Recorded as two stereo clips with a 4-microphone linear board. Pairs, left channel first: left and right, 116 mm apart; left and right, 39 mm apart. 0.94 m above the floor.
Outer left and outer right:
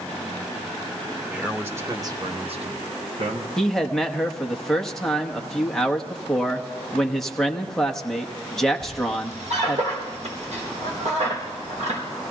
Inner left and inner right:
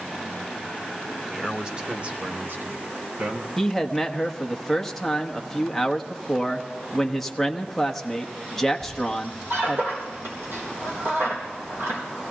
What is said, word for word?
The air was tense by Lucy. Then he had met her for the first time a few hours before, when his friend and classmate, Jack Strawn, had...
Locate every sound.
1.3 s a man speaking: 15° right (ahead or behind), 1.5 m; by 3.5 s 55° right (ahead or behind), 1.2 m
3.6 s a man speaking: 5° left (ahead or behind), 1.0 m
8.8 s a squeak: 70° right (ahead or behind), 4 m